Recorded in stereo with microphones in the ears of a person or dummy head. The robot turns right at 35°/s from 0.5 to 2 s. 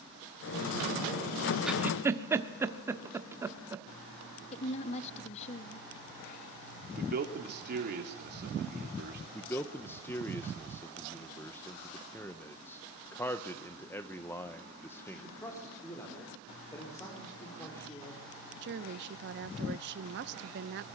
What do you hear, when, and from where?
1.7 s a giggle: 5° right (ahead or behind), 1.2 m; by 3.8 s 15° right (ahead or behind), 1.2 m
4.5 s a woman speaking: 40° left (ahead or behind), 1.5 m
7.0 s a man speaking: 50° right (ahead or behind), 3 m
9.3 s a man speaking: 10° left (ahead or behind), 1.1 m
15.1 s a man speaking: 10° left (ahead or behind), 4 m
18.6 s a woman speaking: 55° right (ahead or behind), 0.9 m